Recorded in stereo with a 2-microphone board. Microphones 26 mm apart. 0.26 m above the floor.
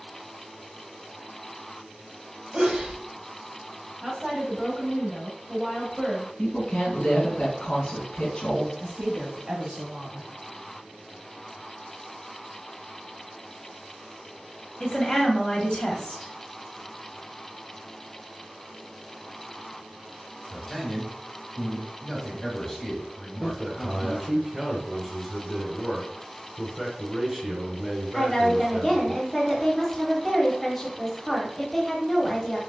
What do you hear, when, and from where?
2.5 s a sneeze: 35° right (ahead or behind), 1.4 m
4.0 s a woman speaking: 15° right (ahead or behind), 1.5 m
6.4 s a woman speaking: 50° left (ahead or behind), 2.5 m
8.8 s a woman speaking: 40° right (ahead or behind), 1.3 m
14.8 s a woman speaking: 35° left (ahead or behind), 1.2 m
20.5 s a man speaking: 10° left (ahead or behind), 1.5 m
23.4 s a man speaking: centre (ahead or behind), 1.1 m
28.1 s a woman speaking: 15° left (ahead or behind), 1.0 m